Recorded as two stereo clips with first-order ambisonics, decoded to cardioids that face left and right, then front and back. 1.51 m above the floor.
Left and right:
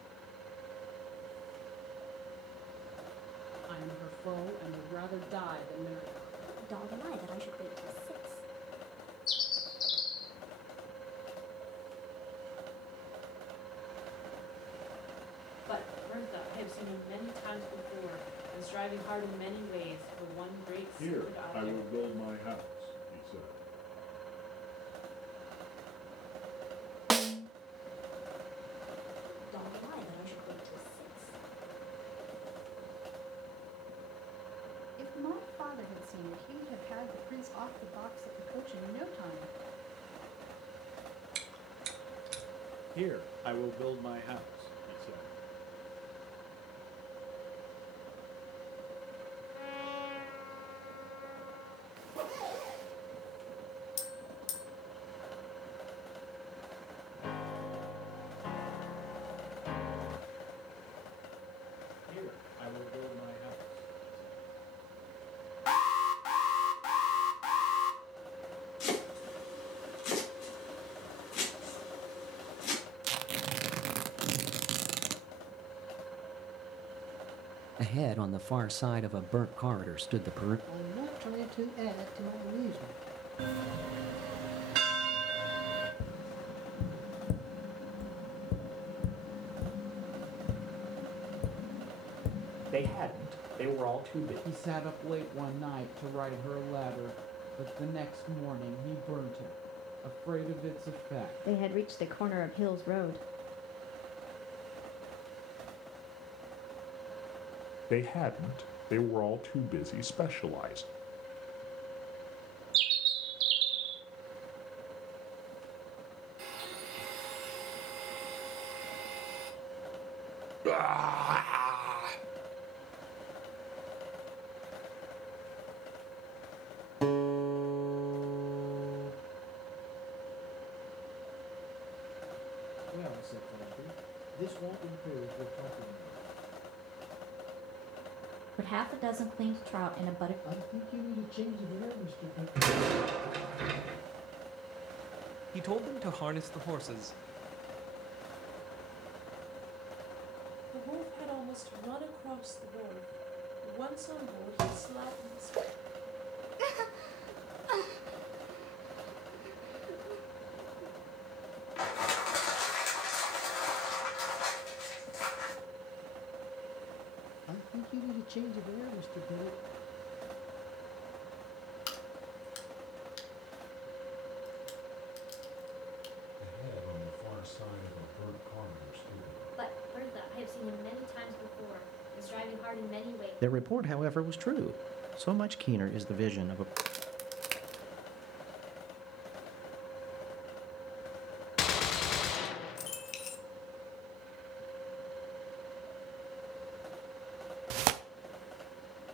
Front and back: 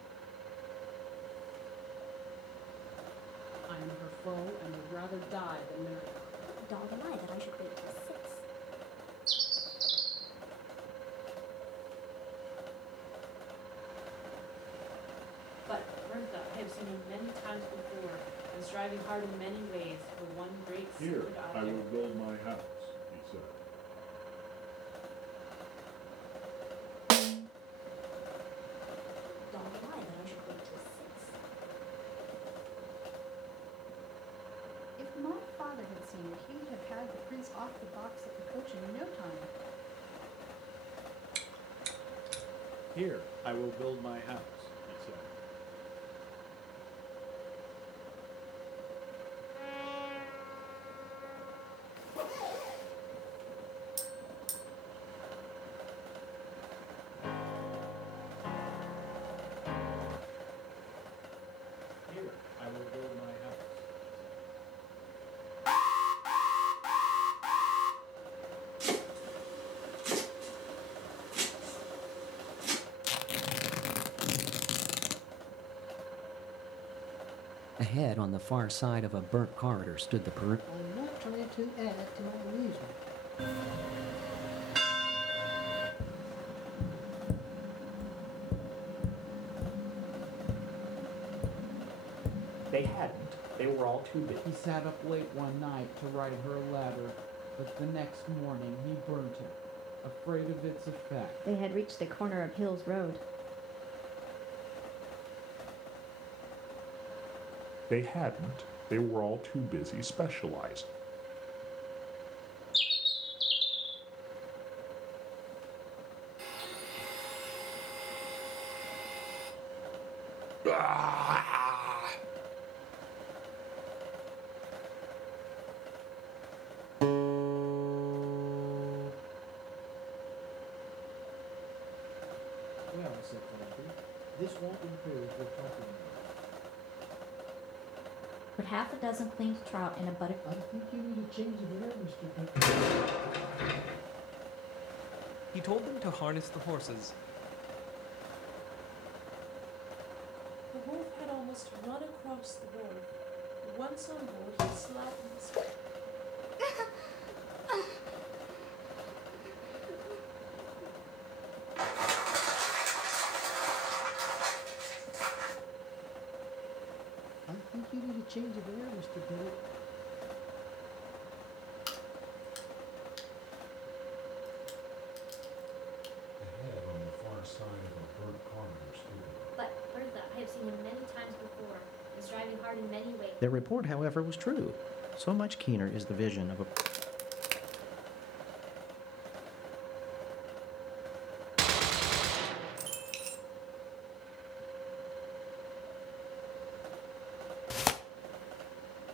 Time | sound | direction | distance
3.7 | a woman speaking | 150° right | 1.2 m
6.5 | a woman speaking | 20° right | 1.7 m
9.3 | a bird | 140° left | 1.3 m
15.7 | a woman speaking | 95° left | 4 m
21.0 | a man speaking | 135° left | 2.5 m
27.1 | a snare drum | 170° right | 0.7 m
29.3 | a woman speaking | 95° left | 4.5 m
35.0 | a woman speaking | 110° right | 2.5 m
41.4 | chewing | 140° right | 1.6 m
43.0 | a man speaking | 115° right | 1.3 m
49.5 | a trumpet | 70° left | 1.7 m
52.0 | a zipper | 40° right | 1.7 m
54.0 | a bell | 110° left | 1.7 m
57.2 | a piano | 45° left | 0.9 m
62.1 | a man speaking | 75° left | 3 m
65.7 | an alarm | 55° left | 1.6 m
68.8 | chopping | 130° left | 5 m
73.0 | tearing paper | 45° right | 0.5 m
77.8 | a man speaking | 140° right | 0.5 m
80.7 | a man speaking | 50° right | 2.0 m
83.4 | a bell | 110° right | 2 m
86.0 | tapping | 60° left | 1.4 m
92.7 | a man speaking | 155° right | 2.5 m
94.5 | a woman speaking | 150° right | 0.9 m
101.5 | a woman speaking | 110° left | 0.6 m
107.9 | a man speaking | 105° left | 0.7 m
112.7 | a bird | 85° right | 0.9 m
116.4 | a blender | 130° right | 3 m
120.7 | a scream | 135° right | 1.1 m
127.0 | a guitar | straight behind | 2.5 m
132.9 | a man speaking | 135° left | 1.3 m
138.6 | a woman speaking | 65° right | 1.0 m
140.4 | a man speaking | 115° left | 3.5 m
142.6 | a door slam | 35° right | 3 m
145.5 | a man speaking | 30° right | 0.8 m
150.7 | a woman speaking | 125° right | 3 m
154.6 | dishes clattering | 45° right | 1.0 m
156.6 | a gasp | 100° right | 1.0 m
161.8 | crushing | 130° left | 3 m
167.5 | a man speaking | 80° left | 0.7 m
171.9 | a crack | 70° left | 2 m
176.4 | a man speaking | 125° left | 6 m
179.6 | a woman speaking | 140° left | 4 m
183.4 | a man speaking | 55° right | 0.6 m
186.8 | a crack | 155° right | 0.6 m
191.6 | a gunshot | 140° left | 1.0 m
197.7 | tearing paper | 65° right | 0.7 m